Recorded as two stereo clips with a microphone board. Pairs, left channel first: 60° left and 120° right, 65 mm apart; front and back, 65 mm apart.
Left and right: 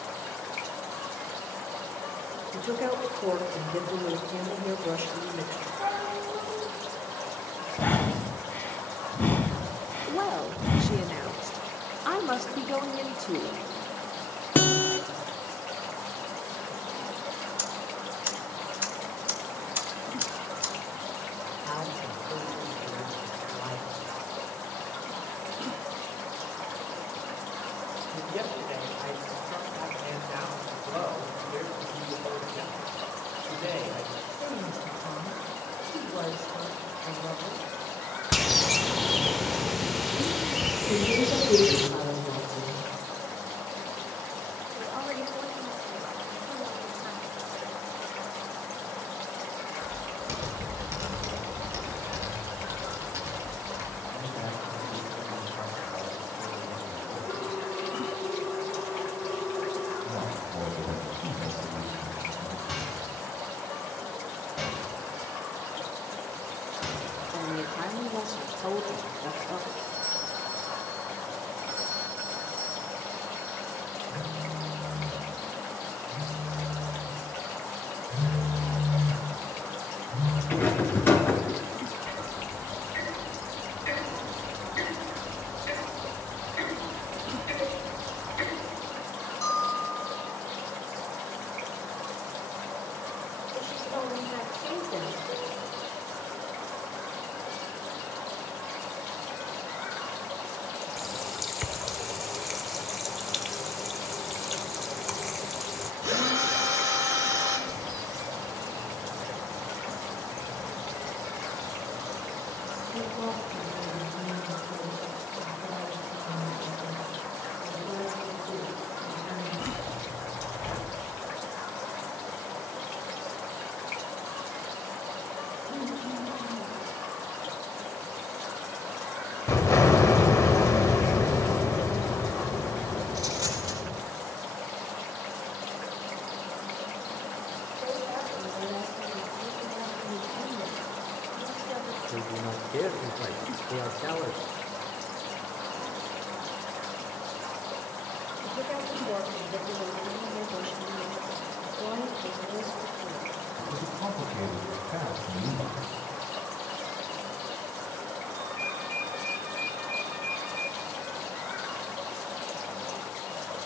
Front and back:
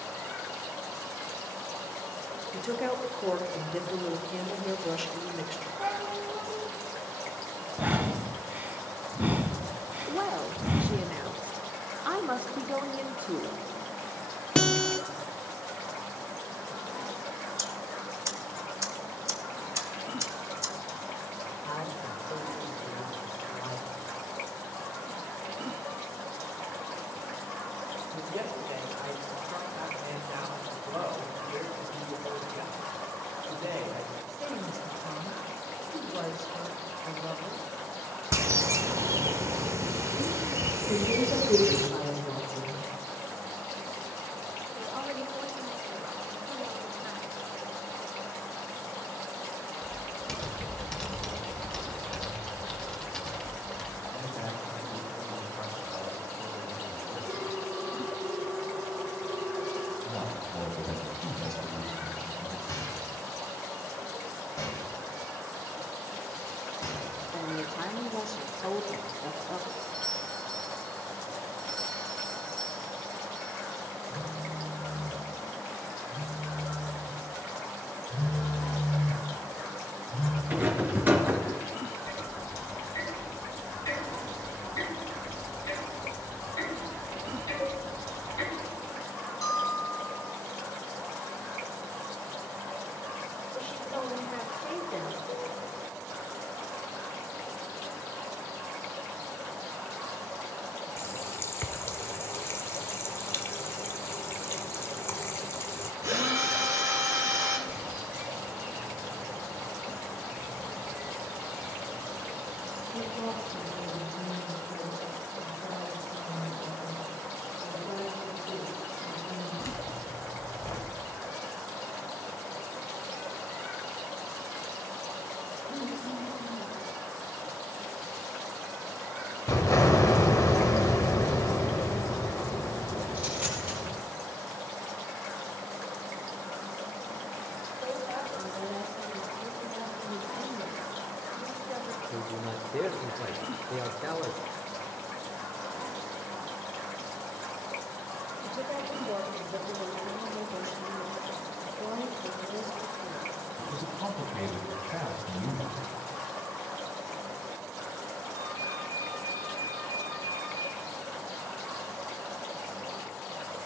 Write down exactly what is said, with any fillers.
I took out the cork and dipped a little candle hair brush in the mixture. Well, she announced, I must be going in too. Yesterday, I struck that man down with a blow here to be the third again. Today, I said, Mister Thomas, he was hurt a rubber. Here's a picture of Miles Watson. We're already holding Mister Watson for a long time. I'm back on the pressure color. Only a timely vessel told him that felt. If she could only have saved anything. He talked to me in human voice and tried to calm me down. I tried to sit and breathe. It so happened that as he was looking after his inmates, he discovered they do not dare to fight. They are cowards. He took out the cork and dipped a little candle hair brush in the mixture, applying a realistic pour. It was a complicated and fast maneuver.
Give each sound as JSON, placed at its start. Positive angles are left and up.
{"t": 2.5, "sound": "a woman speaking", "azimuth_deg": -85, "distance_m": 1.1}
{"t": 5.8, "sound": "a cat meowing", "azimuth_deg": -110, "distance_m": 2.5}
{"t": 7.8, "sound": "breathing", "azimuth_deg": 120, "distance_m": 0.5}
{"t": 10.1, "sound": "a woman speaking", "azimuth_deg": 135, "distance_m": 0.8}
{"t": 14.6, "sound": "a guitar", "azimuth_deg": 60, "distance_m": 0.9}
{"t": 17.6, "sound": "ticking", "azimuth_deg": -165, "distance_m": 1.3}
{"t": 21.6, "sound": "a man speaking", "azimuth_deg": 5, "distance_m": 2.0}
{"t": 28.1, "sound": "a woman speaking", "azimuth_deg": -165, "distance_m": 2.0}
{"t": 34.3, "sound": "a woman speaking", "azimuth_deg": 85, "distance_m": 1.6}
{"t": 38.3, "sound": "a bird", "azimuth_deg": 150, "distance_m": 0.6}
{"t": 40.9, "sound": "a woman speaking", "azimuth_deg": 35, "distance_m": 4.5}
{"t": 44.8, "sound": "a woman speaking", "azimuth_deg": -150, "distance_m": 1.2}
{"t": 49.8, "sound": "typing on a keyboard", "azimuth_deg": -80, "distance_m": 3.0}
{"t": 54.1, "sound": "a man speaking", "azimuth_deg": 45, "distance_m": 5.0}
{"t": 57.3, "sound": "a ringtone", "azimuth_deg": 125, "distance_m": 4.0}
{"t": 60.0, "sound": "a man speaking", "azimuth_deg": -80, "distance_m": 2.5}
{"t": 62.7, "sound": "a rattle", "azimuth_deg": -25, "distance_m": 2.5}
{"t": 67.3, "sound": "a woman speaking", "azimuth_deg": -70, "distance_m": 0.8}
{"t": 69.7, "sound": "a doorbell", "azimuth_deg": -75, "distance_m": 2.5}
{"t": 74.1, "sound": "a phone buzzing", "azimuth_deg": -75, "distance_m": 3.0}
{"t": 80.5, "sound": "a rattle", "azimuth_deg": 120, "distance_m": 2.0}
{"t": 82.1, "sound": "ticking", "azimuth_deg": 20, "distance_m": 3.0}
{"t": 87.6, "sound": "a cowbell", "azimuth_deg": -60, "distance_m": 4.0}
{"t": 89.4, "sound": "a bell", "azimuth_deg": 20, "distance_m": 2.5}
{"t": 93.5, "sound": "a woman speaking", "azimuth_deg": 60, "distance_m": 1.7}
{"t": 95.3, "sound": "a cowbell", "azimuth_deg": -20, "distance_m": 3.5}
{"t": 101.0, "sound": "a running tap", "azimuth_deg": -35, "distance_m": 0.8}
{"t": 106.0, "sound": "a drill", "azimuth_deg": -145, "distance_m": 3.5}
{"t": 107.7, "sound": "a bird", "azimuth_deg": -110, "distance_m": 7.0}
{"t": 112.9, "sound": "a woman speaking", "azimuth_deg": -15, "distance_m": 6.5}
{"t": 119.6, "sound": "keys jangling", "azimuth_deg": 25, "distance_m": 1.6}
{"t": 125.7, "sound": "throat clearing", "azimuth_deg": 0, "distance_m": 6.5}
{"t": 129.5, "sound": "an explosion", "azimuth_deg": 25, "distance_m": 1.1}
{"t": 133.1, "sound": "a dropped coin", "azimuth_deg": -110, "distance_m": 6.5}
{"t": 137.6, "sound": "a woman speaking", "azimuth_deg": -130, "distance_m": 2.5}
{"t": 142.1, "sound": "a man speaking", "azimuth_deg": 95, "distance_m": 1.0}
{"t": 148.4, "sound": "a woman speaking", "azimuth_deg": 170, "distance_m": 2.0}
{"t": 153.6, "sound": "a man speaking", "azimuth_deg": -110, "distance_m": 2.5}
{"t": 158.3, "sound": "a ringtone", "azimuth_deg": 30, "distance_m": 6.5}